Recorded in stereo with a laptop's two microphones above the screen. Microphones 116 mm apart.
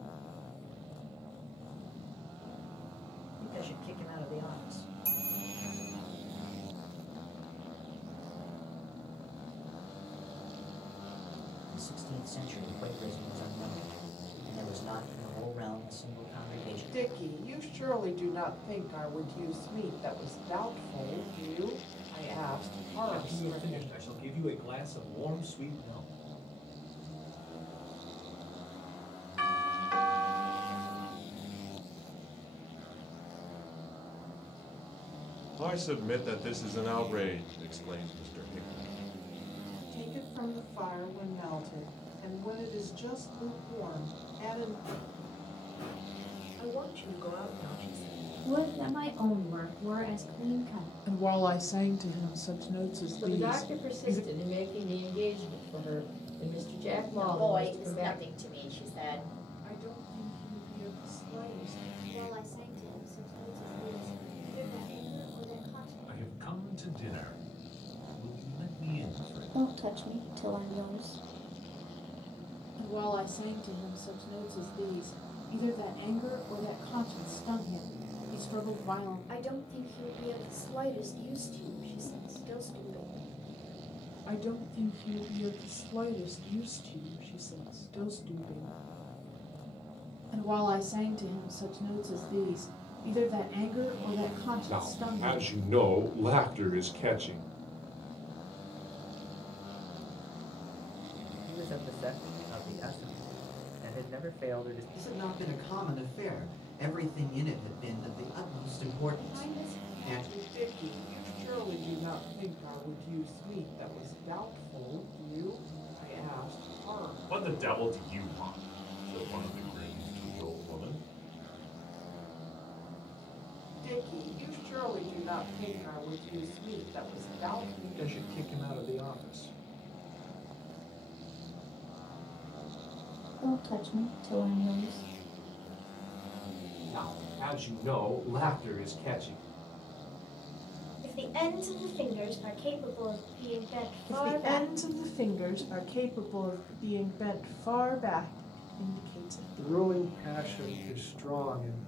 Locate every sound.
3.4 s a man speaking: 65° left (ahead or behind), 1.0 m
5.0 s a chime: 50° left (ahead or behind), 1.7 m
11.7 s a man speaking: 60° left (ahead or behind), 1.7 m
16.9 s a woman speaking: 35° left (ahead or behind), 1.7 m
23.1 s a man speaking: 85° left, 1.6 m
29.4 s a doorbell: 10° right (ahead or behind), 1.1 m
35.6 s a man speaking: centre (ahead or behind), 0.5 m
39.9 s a woman speaking: 40° left (ahead or behind), 1.8 m
44.8 s footsteps: 60° left (ahead or behind), 2.0 m; by 46.1 s 30° left (ahead or behind), 1.5 m
46.6 s a woman speaking: 75° left (ahead or behind), 2.0 m
48.5 s a woman speaking: 25° right (ahead or behind), 0.5 m
51.1 s a woman speaking: 25° left (ahead or behind), 0.5 m
53.2 s a woman speaking: 85° left, 1.7 m
57.2 s a woman speaking: 30° left (ahead or behind), 1.4 m
59.6 s a woman speaking: 15° left (ahead or behind), 1.4 m
62.0 s a woman speaking: 70° left (ahead or behind), 2 m
66.1 s a man speaking: 75° left (ahead or behind), 2 m
69.5 s a woman speaking: 65° right (ahead or behind), 0.6 m
72.8 s a woman speaking: 45° left (ahead or behind), 0.6 m
79.3 s a woman speaking: 75° left (ahead or behind), 2 m
84.3 s a woman speaking: 55° left (ahead or behind), 1.4 m
90.3 s a woman speaking: 30° right (ahead or behind), 0.6 m
94.7 s a man speaking: 70° right (ahead or behind), 0.6 m
101.5 s a man speaking: 25° right (ahead or behind), 0.6 m
105.0 s a man speaking: 60° left (ahead or behind), 1.7 m
109.2 s a woman speaking: 70° left (ahead or behind), 1.5 m
110.5 s a woman speaking: 75° right (ahead or behind), 0.8 m
117.3 s a man speaking: 80° left, 2.0 m
123.8 s a woman speaking: 65° left (ahead or behind), 1.7 m
127.8 s a man speaking: 20° left (ahead or behind), 1.6 m
133.4 s a woman speaking: 35° left (ahead or behind), 1.0 m
136.9 s a man speaking: 45° left (ahead or behind), 1.3 m
141.0 s a woman speaking: 40° left (ahead or behind), 1.3 m
144.1 s a woman speaking: 30° left (ahead or behind), 0.6 m
149.6 s a man speaking: 20° left (ahead or behind), 0.9 m